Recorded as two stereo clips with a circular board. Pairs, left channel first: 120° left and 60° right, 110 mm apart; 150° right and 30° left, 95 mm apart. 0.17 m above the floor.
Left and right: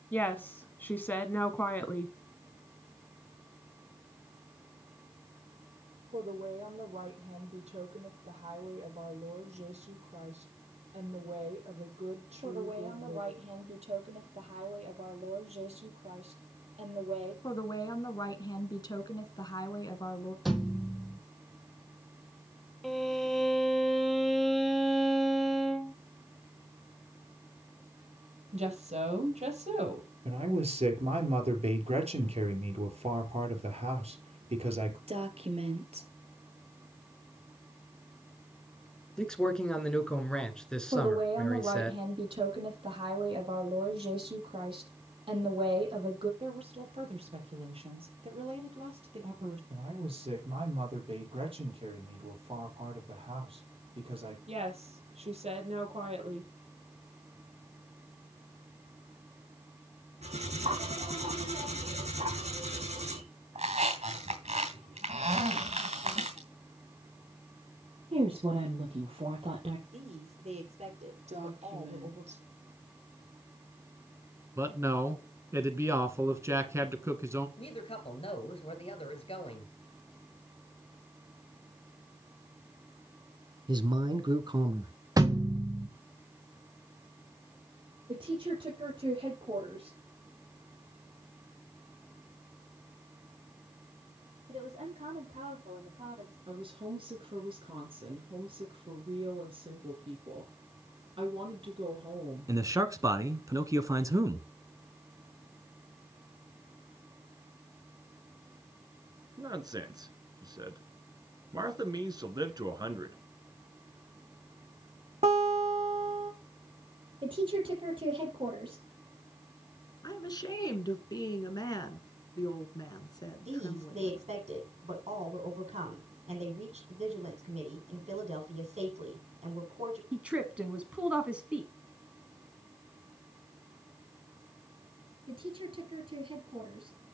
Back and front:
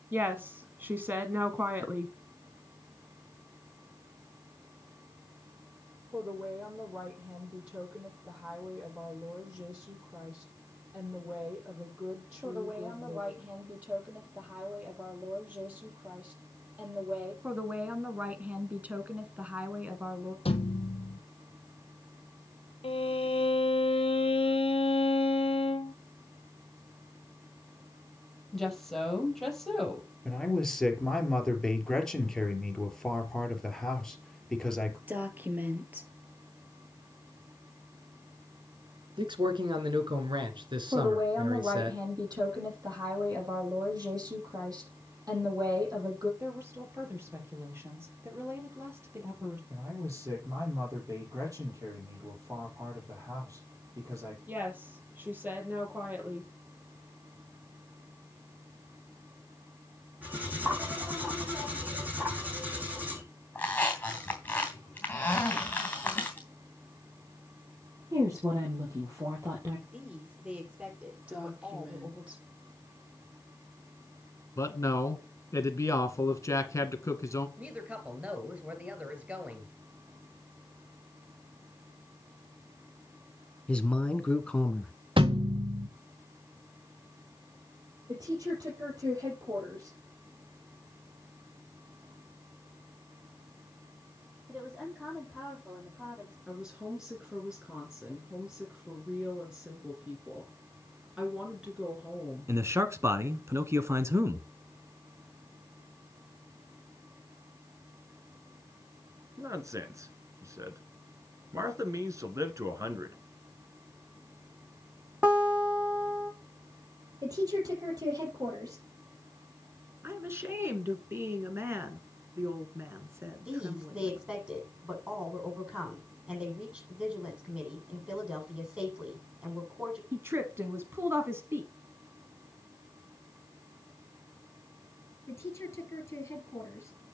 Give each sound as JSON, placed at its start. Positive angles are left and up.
{"t": 0.1, "sound": "a woman speaking", "azimuth_deg": 70, "distance_m": 1.1}
{"t": 6.1, "sound": "a woman speaking", "azimuth_deg": -40, "distance_m": 7.0}
{"t": 12.4, "sound": "a woman speaking", "azimuth_deg": -45, "distance_m": 6.0}
{"t": 17.4, "sound": "a woman speaking", "azimuth_deg": 95, "distance_m": 1.6}
{"t": 20.4, "sound": "a thud", "azimuth_deg": -150, "distance_m": 1.7}
{"t": 22.8, "sound": "a violin", "azimuth_deg": -150, "distance_m": 0.9}
{"t": 28.5, "sound": "a woman speaking", "azimuth_deg": -65, "distance_m": 4.0}
{"t": 30.2, "sound": "a man speaking", "azimuth_deg": -65, "distance_m": 3.5}
{"t": 35.1, "sound": "a woman speaking", "azimuth_deg": -40, "distance_m": 3.0}
{"t": 39.2, "sound": "a man speaking", "azimuth_deg": 40, "distance_m": 2.0}
{"t": 40.9, "sound": "a woman speaking", "azimuth_deg": -20, "distance_m": 7.0}
{"t": 46.4, "sound": "a woman speaking", "azimuth_deg": -35, "distance_m": 4.5}
{"t": 49.7, "sound": "a man speaking", "azimuth_deg": -25, "distance_m": 5.0}
{"t": 54.5, "sound": "a woman speaking", "azimuth_deg": -40, "distance_m": 4.0}
{"t": 60.2, "sound": "cutlery clinking", "azimuth_deg": -45, "distance_m": 5.0}
{"t": 63.5, "sound": "a squeak", "azimuth_deg": -75, "distance_m": 3.0}
{"t": 68.1, "sound": "a woman speaking", "azimuth_deg": -25, "distance_m": 3.5}
{"t": 69.9, "sound": "a woman speaking", "azimuth_deg": -50, "distance_m": 5.5}
{"t": 71.3, "sound": "a woman speaking", "azimuth_deg": -50, "distance_m": 5.0}
{"t": 74.6, "sound": "a man speaking", "azimuth_deg": -110, "distance_m": 2.0}
{"t": 77.6, "sound": "a woman speaking", "azimuth_deg": 105, "distance_m": 2.5}
{"t": 83.7, "sound": "a man speaking", "azimuth_deg": -75, "distance_m": 1.4}
{"t": 85.2, "sound": "a thud", "azimuth_deg": 0, "distance_m": 1.5}
{"t": 88.1, "sound": "a woman speaking", "azimuth_deg": -15, "distance_m": 5.0}
{"t": 94.5, "sound": "a woman speaking", "azimuth_deg": -45, "distance_m": 5.5}
{"t": 96.5, "sound": "a woman speaking", "azimuth_deg": -50, "distance_m": 2.5}
{"t": 102.5, "sound": "a man speaking", "azimuth_deg": -15, "distance_m": 1.3}
{"t": 109.4, "sound": "a man speaking", "azimuth_deg": -15, "distance_m": 1.9}
{"t": 115.2, "sound": "a guitar", "azimuth_deg": -50, "distance_m": 3.0}
{"t": 117.2, "sound": "a woman speaking", "azimuth_deg": -20, "distance_m": 5.5}
{"t": 120.0, "sound": "a woman speaking", "azimuth_deg": 85, "distance_m": 2.0}
{"t": 123.5, "sound": "a woman speaking", "azimuth_deg": -50, "distance_m": 7.5}
{"t": 130.1, "sound": "a woman speaking", "azimuth_deg": 5, "distance_m": 1.3}
{"t": 135.3, "sound": "a woman speaking", "azimuth_deg": -90, "distance_m": 3.0}